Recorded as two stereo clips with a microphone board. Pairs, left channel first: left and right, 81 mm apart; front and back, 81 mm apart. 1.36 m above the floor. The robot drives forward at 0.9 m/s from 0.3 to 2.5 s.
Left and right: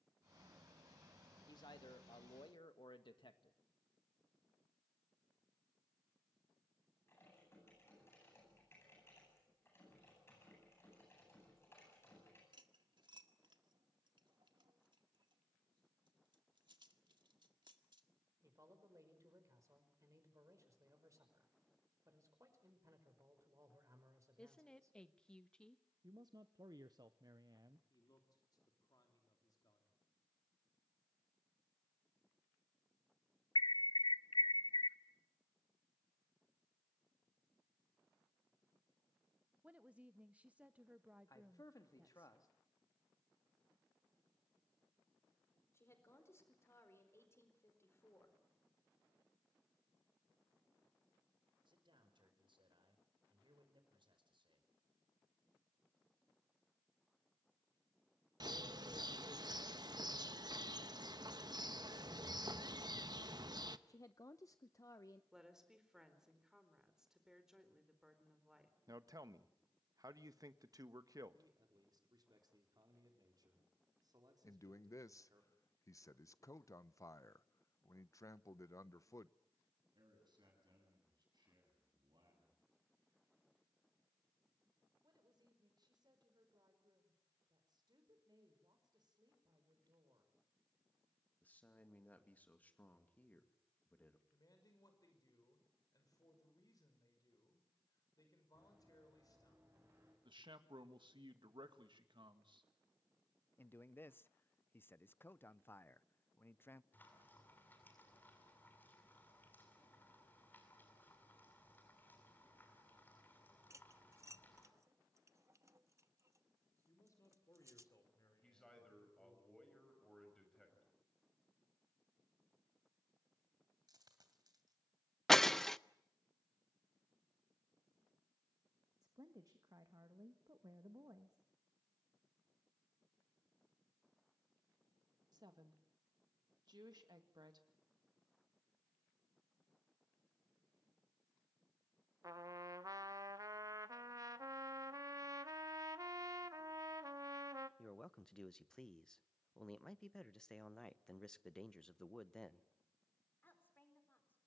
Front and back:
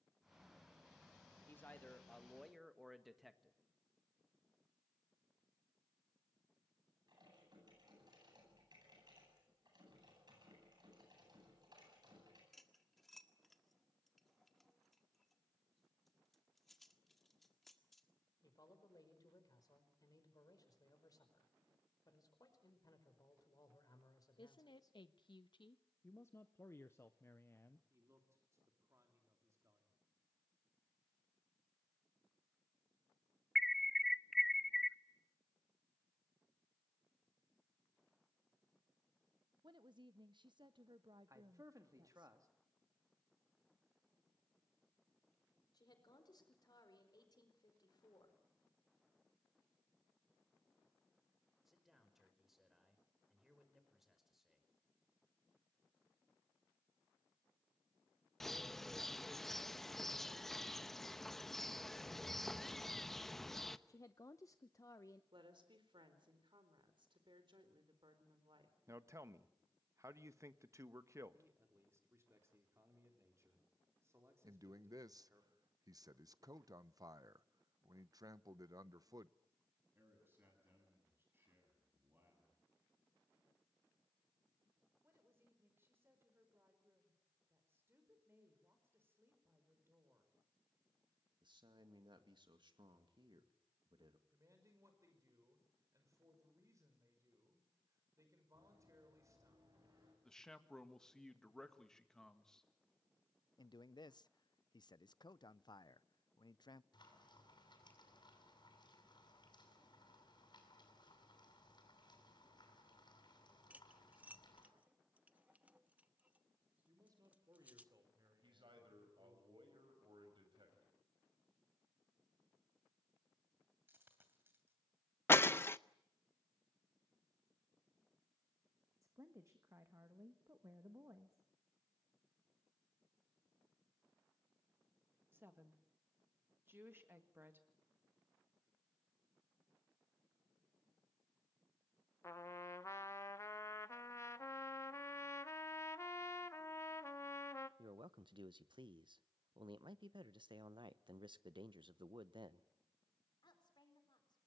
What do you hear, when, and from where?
1.5 s a man speaking: 60° left, 1.9 m; by 3.6 s 90° left, 1.6 m
7.1 s typing on a keyboard: 150° left, 9.5 m
12.5 s cutlery clinking: 90° right, 1.7 m
18.4 s a man speaking: 40° right, 5 m
24.4 s a woman speaking: 10° left, 1.2 m
26.0 s a man speaking: 55° right, 0.9 m
27.9 s a man speaking: 125° left, 3 m
33.5 s an alarm: 90° left, 0.6 m
39.6 s a woman speaking: 160° right, 0.8 m
41.3 s a man speaking: 135° left, 2 m
45.7 s a woman speaking: 35° left, 4.5 m
51.6 s a man speaking: 95° right, 4.5 m
58.4 s a bird: 85° right, 0.8 m
63.9 s a woman speaking: 45° left, 0.7 m
65.3 s a woman speaking: 175° right, 4 m
68.9 s a man speaking: 130° right, 1.1 m
71.3 s a man speaking: 125° right, 4.5 m
74.4 s a man speaking: 140° left, 0.7 m
79.9 s a man speaking: 120° right, 8.5 m
85.0 s a woman speaking: 120° right, 5.5 m
91.4 s a man speaking: 160° left, 2.5 m
94.3 s a man speaking: 130° left, 5.5 m
98.5 s running footsteps: 160° right, 8 m; by 100.1 s 145° right, 8 m
100.2 s a man speaking: 85° right, 2 m
103.6 s a man speaking: 30° left, 0.6 m
106.9 s frying: 25° left, 6.5 m
113.7 s cutlery clinking: 115° right, 0.8 m
116.9 s a man speaking: 140° left, 4.5 m
118.4 s a man speaking: 170° left, 6.5 m
123.9 s a dropped coin: 120° right, 2.5 m
125.3 s breaking glass: 10° left, 0.5 m
129.0 s a woman speaking: 130° right, 1.4 m
135.3 s a woman speaking: 120° right, 2 m
142.2 s a trumpet: 50° right, 0.7 m
147.8 s a man speaking: 170° left, 0.7 m
153.4 s a woman speaking: 25° left, 4.5 m